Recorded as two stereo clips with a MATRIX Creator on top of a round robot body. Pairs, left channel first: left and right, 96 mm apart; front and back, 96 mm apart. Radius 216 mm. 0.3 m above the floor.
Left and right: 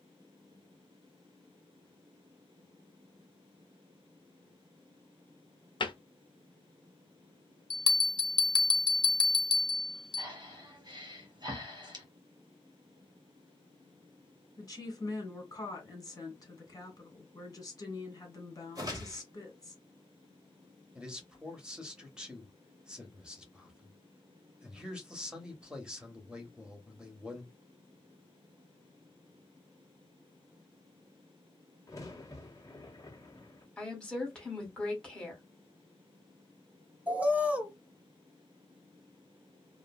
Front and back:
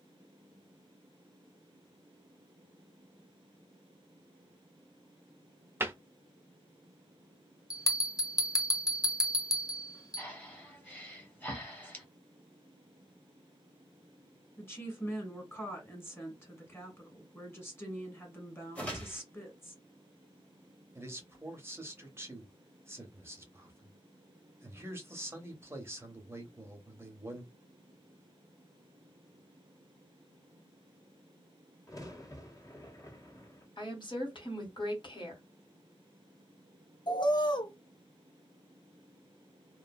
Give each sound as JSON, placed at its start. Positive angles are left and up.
{"t": 5.8, "sound": "a cupboard door", "azimuth_deg": 115, "distance_m": 0.7}
{"t": 7.7, "sound": "a bell", "azimuth_deg": 50, "distance_m": 1.4}
{"t": 10.2, "sound": "breathing", "azimuth_deg": -70, "distance_m": 1.7}
{"t": 14.6, "sound": "a woman speaking", "azimuth_deg": 55, "distance_m": 2.0}
{"t": 18.8, "sound": "a whoosh", "azimuth_deg": -70, "distance_m": 1.7}
{"t": 20.9, "sound": "a man speaking", "azimuth_deg": -160, "distance_m": 1.3}
{"t": 31.9, "sound": "a crack", "azimuth_deg": 45, "distance_m": 1.3}
{"t": 33.8, "sound": "a woman speaking", "azimuth_deg": 10, "distance_m": 1.9}
{"t": 37.1, "sound": "a bird", "azimuth_deg": -15, "distance_m": 0.9}